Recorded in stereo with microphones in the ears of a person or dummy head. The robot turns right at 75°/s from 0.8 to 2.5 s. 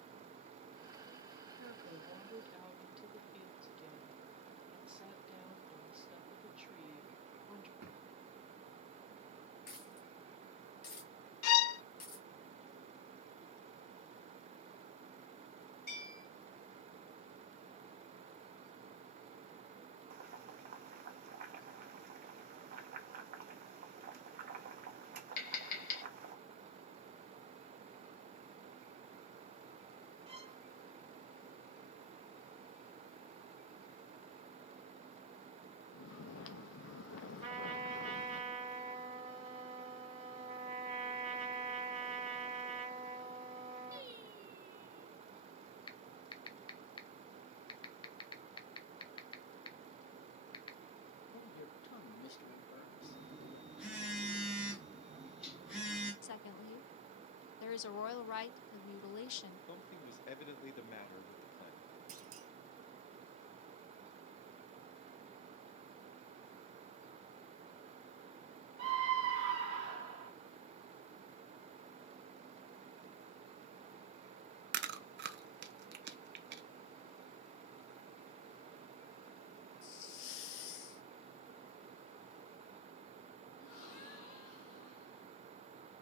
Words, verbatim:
Purple wandered out into the fields again, and sat down on the stump of a tree, wondering. Secondly, there is a royal right of mutilation. Something was evidently the matter with the planet.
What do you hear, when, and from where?
1.6 s a woman speaking: 80° right, 1.4 m; by 7.7 s 10° right, 1.4 m
7.8 s a thud: 50° right (ahead or behind), 1.4 m
9.7 s a dropped coin: 55° left (ahead or behind), 2.5 m
11.4 s a violin: 75° left (ahead or behind), 0.6 m
15.9 s a bell: 60° left (ahead or behind), 4 m
20.1 s boiling: 45° right (ahead or behind), 1.1 m
25.4 s tapping: 45° left (ahead or behind), 2.5 m
30.3 s a violin: 20° right (ahead or behind), 0.5 m
35.9 s snoring: 65° left (ahead or behind), 1.0 m
37.4 s a trumpet: 25° right (ahead or behind), 2 m
43.9 s singing: 20° right (ahead or behind), 1.7 m
45.9 s typing on a keyboard: 30° left (ahead or behind), 0.7 m
51.3 s a man speaking: 65° left (ahead or behind), 1.2 m
53.0 s a phone buzzing: centre (ahead or behind), 2.5 m
56.2 s a woman speaking: 80° left, 0.5 m
59.7 s a man speaking: 45° left (ahead or behind), 0.7 m
62.1 s a clunk: 35° right (ahead or behind), 0.6 m
68.8 s a scream: 40° right (ahead or behind), 2 m
74.7 s chewing: 50° right (ahead or behind), 0.7 m
79.8 s a hiss: 70° left (ahead or behind), 0.7 m
83.6 s a gasp: 50° left (ahead or behind), 2.5 m